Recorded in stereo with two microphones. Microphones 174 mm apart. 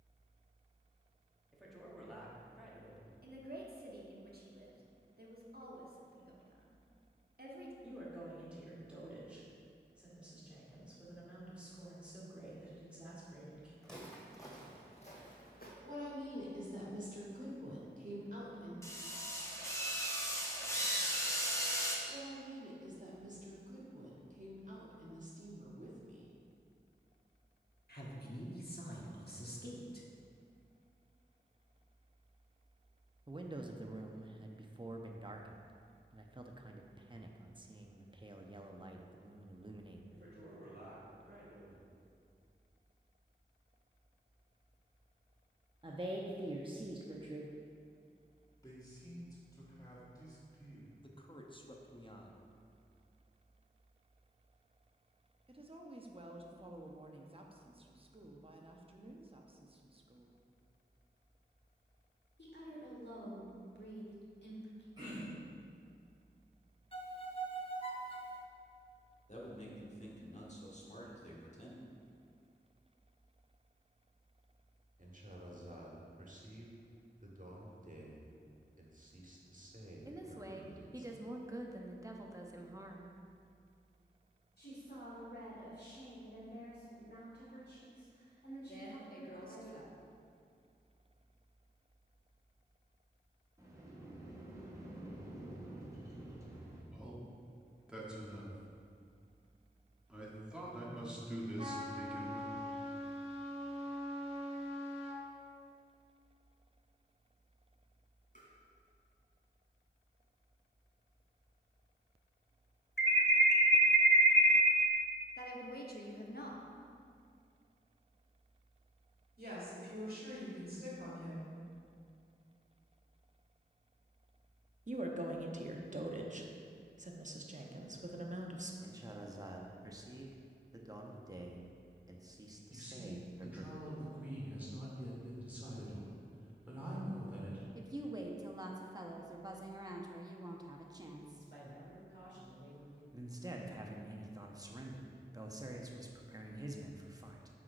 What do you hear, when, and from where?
1.5 s a man speaking: centre (ahead or behind), 1.4 m
3.2 s a woman speaking: 55° right (ahead or behind), 1.1 m
7.8 s a woman speaking: 5° right (ahead or behind), 2 m
13.8 s footsteps: centre (ahead or behind), 1.7 m; by 15.7 s 60° left (ahead or behind), 1.6 m
15.8 s a woman speaking: 45° right (ahead or behind), 1.4 m
18.8 s a drill: 15° left (ahead or behind), 0.9 m
22.1 s a woman speaking: 45° right (ahead or behind), 1.4 m
27.9 s a man speaking: 60° left (ahead or behind), 1.2 m
33.3 s a man speaking: 25° right (ahead or behind), 0.5 m
40.1 s a man speaking: 60° right (ahead or behind), 1.5 m
45.8 s a woman speaking: 30° right (ahead or behind), 0.5 m
48.6 s a man speaking: 20° left (ahead or behind), 1.7 m
51.0 s a man speaking: 25° left (ahead or behind), 0.6 m
55.5 s a woman speaking: 30° right (ahead or behind), 0.6 m
62.4 s a woman speaking: 70° left (ahead or behind), 1.6 m
65.0 s throat clearing: 20° right (ahead or behind), 2.5 m
66.9 s a violin: 30° left (ahead or behind), 0.6 m
69.3 s a man speaking: 40° left (ahead or behind), 1.3 m
75.0 s a man speaking: 45° right (ahead or behind), 1.2 m
80.0 s a woman speaking: 20° right (ahead or behind), 0.6 m
84.6 s a woman speaking: 65° left (ahead or behind), 2.5 m
88.7 s a woman speaking: 50° left (ahead or behind), 1.0 m
93.6 s a sliding door: 15° right (ahead or behind), 1.2 m
96.9 s a man speaking: 5° right (ahead or behind), 1.3 m
101.6 s a trumpet: 35° right (ahead or behind), 1.0 m
108.3 s tapping: 50° left (ahead or behind), 1.8 m
113.0 s an alarm: 65° left (ahead or behind), 0.9 m
115.4 s a woman speaking: 55° left (ahead or behind), 0.8 m
119.4 s a woman speaking: 55° right (ahead or behind), 1.9 m
124.9 s a woman speaking: 45° right (ahead or behind), 0.7 m
128.8 s a man speaking: 20° right (ahead or behind), 0.7 m
132.7 s a woman speaking: 10° right (ahead or behind), 1.6 m
137.8 s a woman speaking: 20° right (ahead or behind), 0.6 m
141.3 s a man speaking: 65° left (ahead or behind), 2.5 m
143.1 s a man speaking: 20° right (ahead or behind), 0.6 m